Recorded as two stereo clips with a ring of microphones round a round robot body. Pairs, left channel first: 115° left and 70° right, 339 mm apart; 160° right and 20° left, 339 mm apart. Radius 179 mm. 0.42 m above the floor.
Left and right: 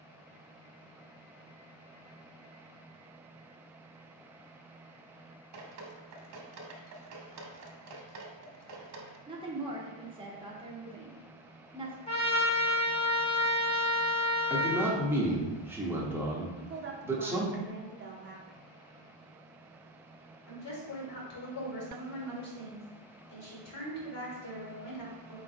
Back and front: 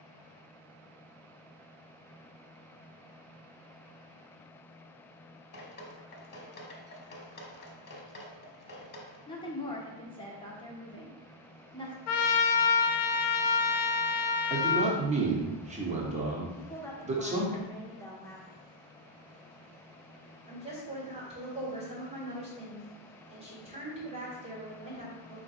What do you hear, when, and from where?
5.5 s dripping: 100° right, 0.9 m
9.3 s a woman speaking: 110° right, 0.9 m
12.1 s a trumpet: 175° right, 0.5 m
14.5 s a man speaking: 5° left, 0.9 m
16.6 s a woman speaking: 80° right, 0.8 m
20.5 s a woman speaking: 90° left, 1.7 m